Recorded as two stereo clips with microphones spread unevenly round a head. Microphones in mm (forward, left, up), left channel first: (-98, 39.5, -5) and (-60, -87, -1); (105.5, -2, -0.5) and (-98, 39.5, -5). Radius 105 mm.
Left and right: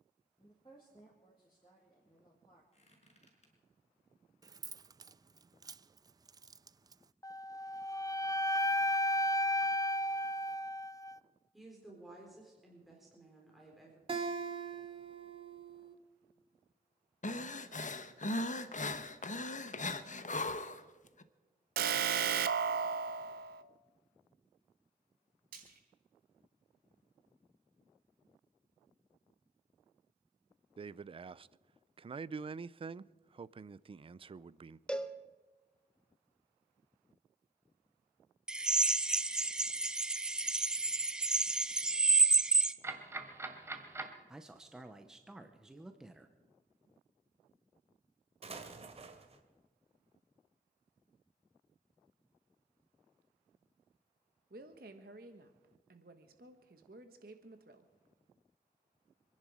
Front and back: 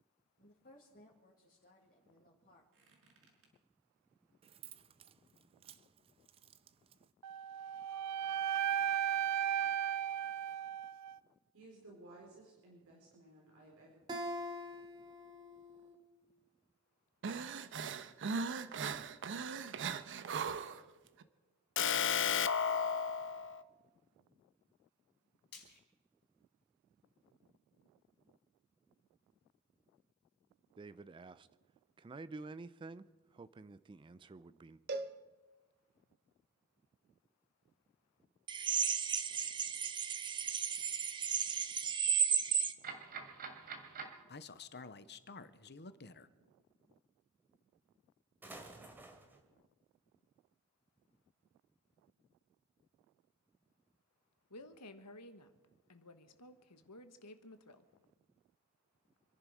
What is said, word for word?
When the first lampworks were started at Menlo Park, he is the wisest and best man I have ever met. David asked, "Can I do anything?" hoping that the answer would be I saw Starlight start as he looked at her. Will came hurrying up, and when he spoke, his words gave them a thrill.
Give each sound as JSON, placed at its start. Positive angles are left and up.
{"t": 0.4, "sound": "a woman speaking", "azimuth_deg": 40, "distance_m": 2.0}
{"t": 2.7, "sound": "a squeak", "azimuth_deg": 145, "distance_m": 5.5}
{"t": 4.4, "sound": "keys jangling", "azimuth_deg": -130, "distance_m": 0.5}
{"t": 7.2, "sound": "a flute", "azimuth_deg": 175, "distance_m": 0.5}
{"t": 11.5, "sound": "a woman speaking", "azimuth_deg": -160, "distance_m": 4.0}
{"t": 14.1, "sound": "a guitar", "azimuth_deg": -120, "distance_m": 1.8}
{"t": 17.2, "sound": "breathing", "azimuth_deg": 135, "distance_m": 1.0}
{"t": 21.8, "sound": "an alarm", "azimuth_deg": -50, "distance_m": 0.6}
{"t": 25.5, "sound": "frying", "azimuth_deg": -55, "distance_m": 4.0}
{"t": 30.8, "sound": "a man speaking", "azimuth_deg": -125, "distance_m": 0.5}
{"t": 34.9, "sound": "a cowbell", "azimuth_deg": -170, "distance_m": 1.2}
{"t": 38.5, "sound": "a drill", "azimuth_deg": -145, "distance_m": 0.8}
{"t": 42.8, "sound": "ticking", "azimuth_deg": -140, "distance_m": 2.0}
{"t": 44.3, "sound": "a man speaking", "azimuth_deg": 15, "distance_m": 0.9}
{"t": 48.4, "sound": "an explosion", "azimuth_deg": -110, "distance_m": 2.0}
{"t": 54.5, "sound": "a woman speaking", "azimuth_deg": -30, "distance_m": 1.3}